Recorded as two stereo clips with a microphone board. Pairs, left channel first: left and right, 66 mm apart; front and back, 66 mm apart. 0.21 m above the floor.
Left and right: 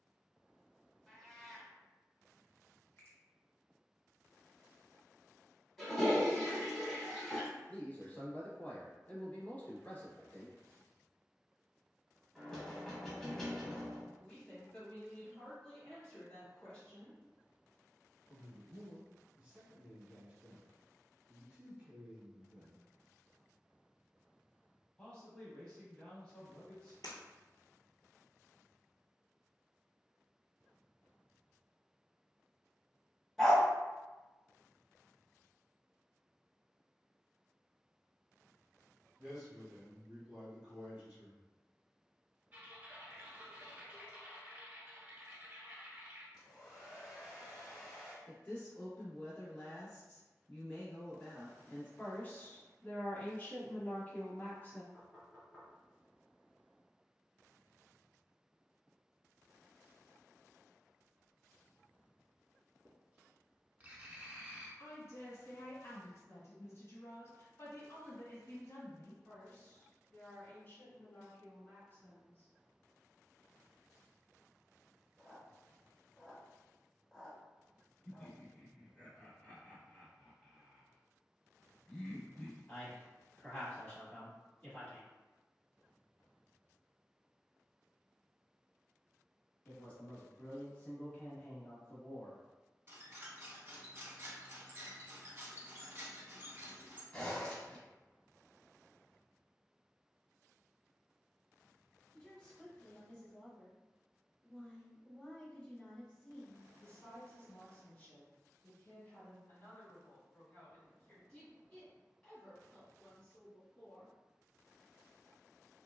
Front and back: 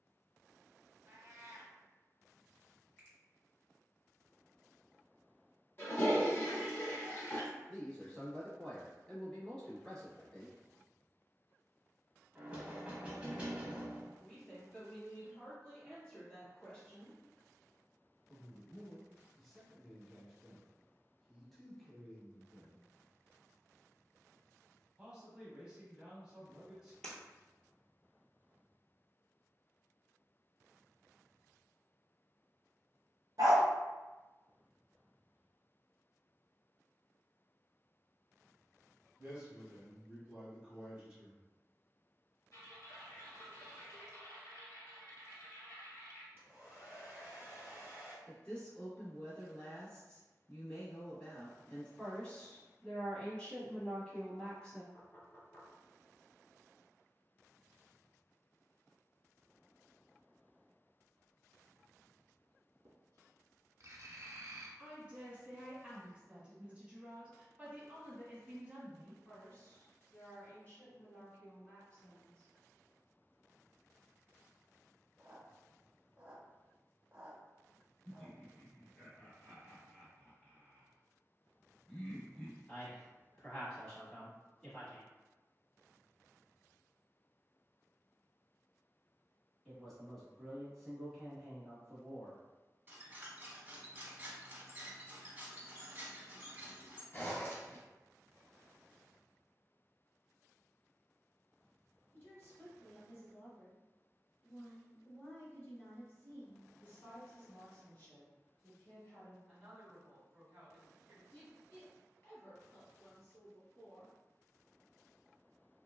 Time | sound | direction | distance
1.1 | a cat meowing | 175° left | 1.0 m
3.0 | a finger snap | 45° left | 1.9 m
5.8 | a toilet flushing | 10° left | 1.3 m
7.7 | a man speaking | 65° left | 1.1 m
12.3 | knocking | 160° left | 0.9 m
14.2 | a woman speaking | 50° left | 1.7 m
18.3 | a man speaking | 85° right | 1.0 m
25.0 | a man speaking | 125° left | 1.0 m
27.0 | breaking glass | 80° left | 0.9 m
33.4 | a dog barking | 170° left | 0.7 m
39.2 | a man speaking | 155° right | 1.7 m
42.5 | typing on a keyboard | 25° right | 1.0 m
46.4 | a hair dryer | 175° right | 1.8 m
48.3 | a woman speaking | 45° left | 1.1 m
52.0 | a woman speaking | 60° left | 1.2 m
54.9 | knocking | 40° left | 1.8 m
61.2 | writing | 155° right | 0.6 m
64.8 | a woman speaking | 110° left | 1.7 m
69.2 | a woman speaking | 40° left | 2.0 m
75.2 | a squeak | 155° left | 1.0 m
78.0 | laughter | 55° left | 1.0 m
82.7 | a man speaking | 55° left | 1.3 m
89.7 | a man speaking | 85° left | 1.1 m
92.9 | a squeak | 130° right | 0.6 m
97.1 | a zipper | 25° left | 0.9 m
102.1 | a woman speaking | 20° left | 1.3 m
106.8 | a woman speaking | 40° left | 1.8 m
109.5 | a woman speaking | 90° left | 1.8 m
111.3 | a woman speaking | 25° left | 1.7 m